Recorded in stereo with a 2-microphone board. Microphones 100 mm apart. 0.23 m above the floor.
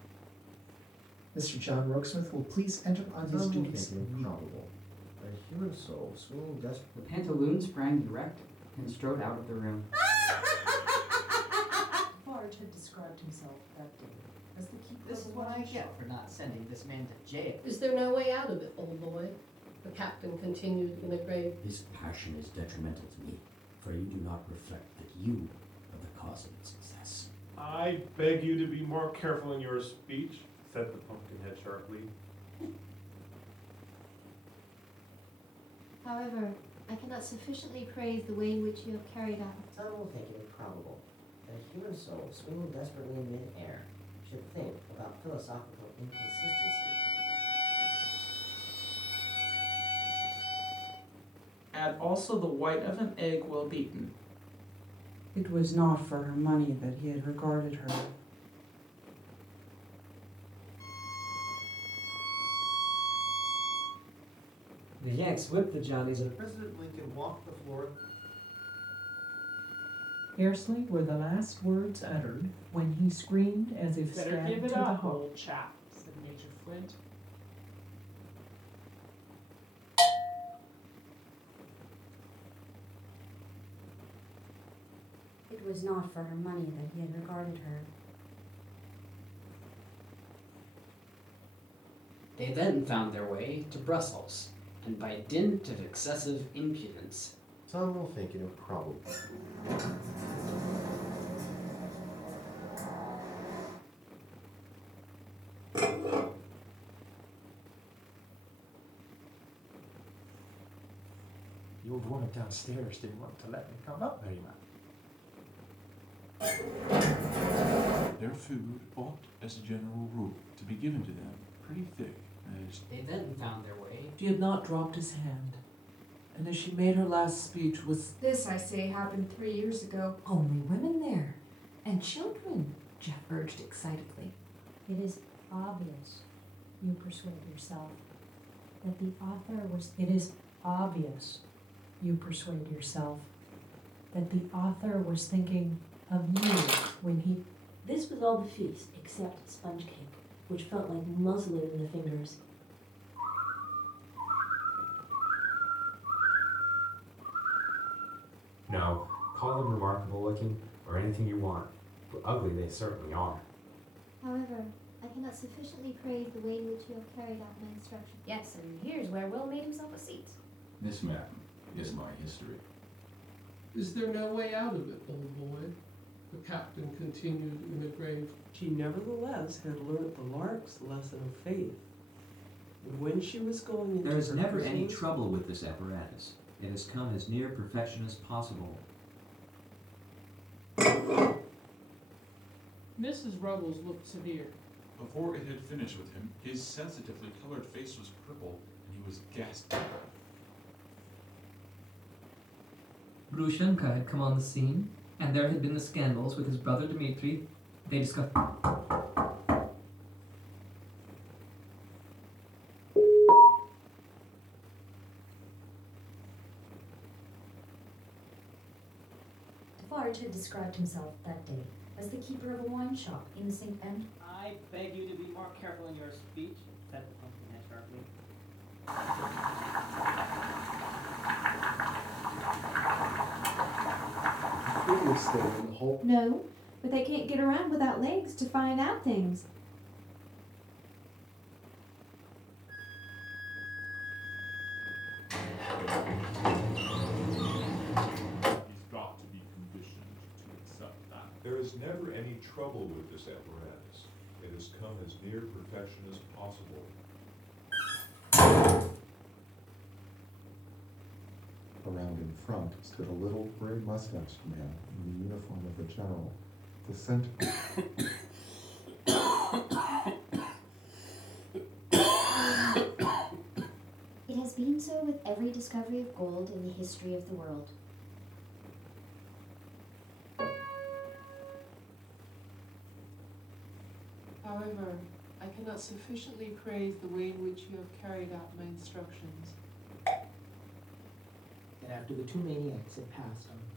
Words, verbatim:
Mister John Rokesmith will please enter on his duties. Improbable. A human soul swinging desperate. The pantaloon sprang erect and strode out of the room. Farge had described himself that day as the keeper. This is what I get for not sending this man to jail. Is there no way out of it, old boy? The captain continued in a grave. This passion is detrimental to me, for you do not reflect that you are the cause of its success. I beg you to be more careful in your speech, said the Pumpkinhead sharply. However, I cannot sufficiently praise the way in which you have carried out. Some will think it improbable that a human soul swinging desperately in mid-air should think about philosophical inconsistency. Add also the white of an egg well beaten. It was not for her money that he had regarded her. The Yanks whipped the Johnnies and President Lincoln walked the floor. Scarcely were the last words uttered when he screamed as if stabbed to the heart. Better give it up, old chap, said Major Flint. It was not for her money that he had regarded her. They then found their way to Brussels, and by dint of excessive impudence, some will think it improbable. The old woman downstairs didn't want to let me come up very much. Their food ought, as a general rule, to be given to them pretty thick. As they then found their way. She had not dropped his hand, and as she made her last speech was... This, I say, happened three years ago. Only women there, and children, Jeff urged excitedly. It is obvious, you persuade yourself, that the author was... It is obvious, you persuade yourself, that the author was thinking of you when he... This was all the feast, except sponge cake, which felt like muslin in the fingers. No, call them remarkable looking, or anything you want, but ugly they certainly are. However, I cannot sufficiently praise the way in which you have carried out my instructions. Yes, and here's where Will made himself a seat. Miss Madden is my history. Is there no way out of it, old boy? The captain continued in a grave. She nevertheless had learnt the lark's lesson of faith. And when she was going into There is never any trouble with this apparatus. It has come as near perfection as possible. Missus Ruggles looked severe. Before it had finished with him, his sensitively colored face was purple, and he was gasping. Grushenka had come on the scene, and there had been the scandals with his brother Dmitri. They discussed... Defarge had described himself that day as the keeper of a wine shop in the Saint End. I beg you to be more careful in your speech, said the Pumpkinhead sharply. Stay in the hole. No, but they can't get around without legs to find out things. He's got to be conditioned to accept that. There is never any trouble with this apparatus. It has come as near perfection as possible. Around in front stood a little gray-mustached man in the uniform of a general. The center... It has been so with every discovery of gold in the history of the world. However, I cannot sufficiently praise the way in which you have carried out my instructions. After the two maniacs had passed on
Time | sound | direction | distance
1.4 | a man speaking | 25° right (ahead or behind) | 1.0 m
3.3 | a man speaking | 30° right (ahead or behind) | 2.5 m
7.0 | a man speaking | 10° left (ahead or behind) | 1.8 m
9.9 | laughter | 25° right (ahead or behind) | 1.7 m
12.1 | a woman speaking | 40° right (ahead or behind) | 1.4 m
15.1 | a man speaking | 35° right (ahead or behind) | 1.5 m
17.6 | a woman speaking | 15° right (ahead or behind) | 1.2 m
21.6 | a man speaking | 20° right (ahead or behind) | 2.5 m
27.6 | a man speaking | 10° right (ahead or behind) | 1.3 m
32.6 | a whoosh | 10° right (ahead or behind) | 1.1 m
36.0 | a woman speaking | 10° left (ahead or behind) | 1.3 m
39.7 | a man speaking | 35° right (ahead or behind) | 1.6 m
46.1 | a violin | 60° left (ahead or behind) | 0.5 m
51.7 | a woman speaking | 10° left (ahead or behind) | 1.3 m
55.4 | a woman speaking | 20° right (ahead or behind) | 1.0 m
57.9 | a pop | 40° right (ahead or behind) | 2 m
60.8 | a violin | 30° left (ahead or behind) | 0.5 m
65.0 | a man speaking | 50° right (ahead or behind) | 1.5 m
66.4 | a man speaking | 5° right (ahead or behind) | 1.6 m
68.0 | a flute | 70° right (ahead or behind) | 1.1 m
70.4 | a woman speaking | 25° right (ahead or behind) | 1.2 m
74.1 | a woman speaking | 40° right (ahead or behind) | 2 m
80.0 | a bell | 10° left (ahead or behind) | 2.5 m
85.5 | a woman speaking | 20° left (ahead or behind) | 1.1 m
92.4 | a man speaking | 10° left (ahead or behind) | 1.7 m
97.7 | a man speaking | 15° left (ahead or behind) | 1.2 m
99.0 | a sliding door | 35° right (ahead or behind) | 1.0 m
105.8 | dishes clattering | 40° right (ahead or behind) | 1.6 m
111.8 | a man speaking | 15° left (ahead or behind) | 1.0 m
116.4 | a sliding door | 45° right (ahead or behind) | 1.7 m
118.2 | a man speaking | centre (ahead or behind) | 1.0 m
122.9 | a man speaking | 25° right (ahead or behind) | 2.5 m
124.2 | a woman speaking | 25° right (ahead or behind) | 1.4 m
128.2 | a woman speaking | 30° right (ahead or behind) | 2.5 m
130.2 | a woman speaking | 20° left (ahead or behind) | 1.5 m
134.9 | a woman speaking | 25° right (ahead or behind) | 1.0 m
140.0 | a woman speaking | 20° right (ahead or behind) | 1.0 m
146.3 | a pop | 60° right (ahead or behind) | 1.3 m
147.8 | a woman speaking | 10° right (ahead or behind) | 1.3 m
153.2 | a bird | 65° right (ahead or behind) | 1.0 m
158.7 | a man speaking | 25° right (ahead or behind) | 2.5 m
164.2 | a woman speaking | 35° right (ahead or behind) | 1.4 m
168.3 | a woman speaking | 15° right (ahead or behind) | 1.0 m
170.8 | a man speaking | 50° right (ahead or behind) | 1.7 m
173.7 | a woman speaking | 20° left (ahead or behind) | 1.7 m
178.5 | a woman speaking | 10° right (ahead or behind) | 1.0 m
184.0 | a man speaking | 30° right (ahead or behind) | 2.5 m
190.8 | dishes clattering | 10° right (ahead or behind) | 1.5 m
193.0 | a woman speaking | 15° left (ahead or behind) | 1.5 m
195.0 | a man speaking | centre (ahead or behind) | 1.9 m
199.7 | a gunshot | 35° right (ahead or behind) | 1.9 m
203.3 | a man speaking | 25° right (ahead or behind) | 3 m
208.3 | knocking | 25° right (ahead or behind) | 2 m
213.0 | an alarm | 15° right (ahead or behind) | 1.6 m
219.8 | a woman speaking | 35° right (ahead or behind) | 1.8 m
224.2 | a man speaking | 5° left (ahead or behind) | 1.8 m
228.9 | boiling | centre (ahead or behind) | 2.0 m
234.7 | a man speaking | 20° right (ahead or behind) | 1.5 m
236.0 | a woman speaking | 35° right (ahead or behind) | 1.3 m
242.7 | a flute | 15° right (ahead or behind) | 1.7 m
245.3 | a sliding door | 5° left (ahead or behind) | 0.5 m
248.7 | a man speaking | 25° left (ahead or behind) | 1.5 m
251.4 | a man speaking | 30° right (ahead or behind) | 2.5 m
257.7 | a door slam | 20° left (ahead or behind) | 0.8 m
261.8 | a man speaking | 30° right (ahead or behind) | 1.4 m
267.4 | a cough | 10° right (ahead or behind) | 1.1 m
274.3 | a woman speaking | 25° right (ahead or behind) | 1.3 m
280.4 | a piano | 40° right (ahead or behind) | 2.0 m
284.4 | a woman speaking | 5° left (ahead or behind) | 1.1 m
290.1 | a pop | 20° left (ahead or behind) | 0.9 m
291.8 | a man speaking | 15° right (ahead or behind) | 1.9 m